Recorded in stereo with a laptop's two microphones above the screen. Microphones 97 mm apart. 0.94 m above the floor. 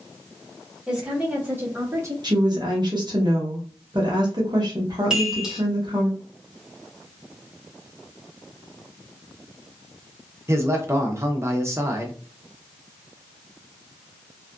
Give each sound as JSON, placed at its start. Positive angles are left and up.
{"t": 0.9, "sound": "a woman speaking", "side_deg": -10, "distance_m": 1.2}
{"t": 2.2, "sound": "a woman speaking", "side_deg": -45, "distance_m": 0.8}
{"t": 5.1, "sound": "a chime", "side_deg": -5, "distance_m": 1.0}
{"t": 10.5, "sound": "a man speaking", "side_deg": -25, "distance_m": 0.7}